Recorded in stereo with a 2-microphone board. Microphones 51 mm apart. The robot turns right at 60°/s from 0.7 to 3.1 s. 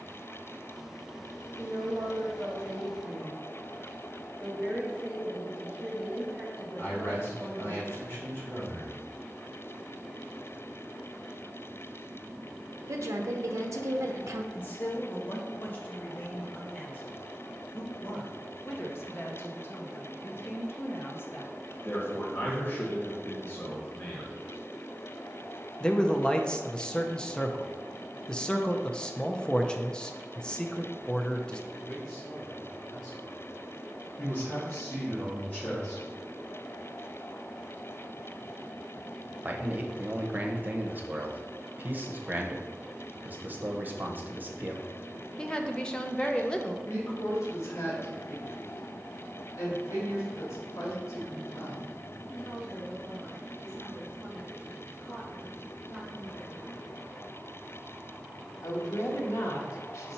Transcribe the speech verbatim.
He no longer felt the need to. The very statement that appeared many times I rest my affection to her. The dragon began to give an account and still the one question remained unanswered. Who, what, whither Sebastian Matilda and came to announce that therefore neither should it have been so of man. They were the lights of a certain circle, the circle of small fortunes and secret order to great sorrow. He was half seated on the chest. Fight and hate, the only grand thing in this world. Peace is grander. Was the slow response to this appeal. He had to be shown very little. Recourse was had to figures, and figures that sufficed to confound. He held her with one eye, his other plunged, caught her, knocked him back. I would rather not, she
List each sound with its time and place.
1.6 s a woman speaking: 115° right, 1.8 m; by 7.8 s 25° right, 1.8 m
6.8 s a man speaking: 50° left (ahead or behind), 3 m
12.9 s a woman speaking: 75° right (ahead or behind), 0.7 m
14.5 s a man speaking: 40° left (ahead or behind), 1.4 m
18.6 s a woman speaking: 50° left (ahead or behind), 1.1 m
21.8 s a man speaking: 45° left (ahead or behind), 1.3 m
25.8 s a man speaking: 15° left (ahead or behind), 0.6 m
31.7 s a man speaking: 10° left (ahead or behind), 2 m
34.2 s a man speaking: 35° left (ahead or behind), 2 m
39.4 s a man speaking: 35° right (ahead or behind), 0.8 m
45.4 s a woman speaking: 15° left (ahead or behind), 0.7 m
46.9 s a woman speaking: 75° left (ahead or behind), 2.5 m
52.3 s a woman speaking: 5° left (ahead or behind), 2 m
58.6 s a woman speaking: 75° left (ahead or behind), 1.3 m